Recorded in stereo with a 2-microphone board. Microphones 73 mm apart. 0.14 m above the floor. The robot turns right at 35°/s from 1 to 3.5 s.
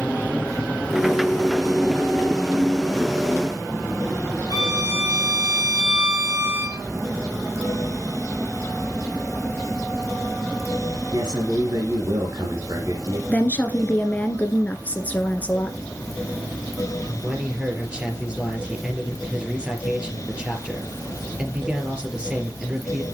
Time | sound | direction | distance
4.5 | a violin | 60° right (ahead or behind) | 3.5 m
11.1 | a man speaking | 50° right (ahead or behind) | 2.5 m
13.3 | a woman speaking | 20° left (ahead or behind) | 1.6 m
17.1 | a man speaking | 15° right (ahead or behind) | 3.5 m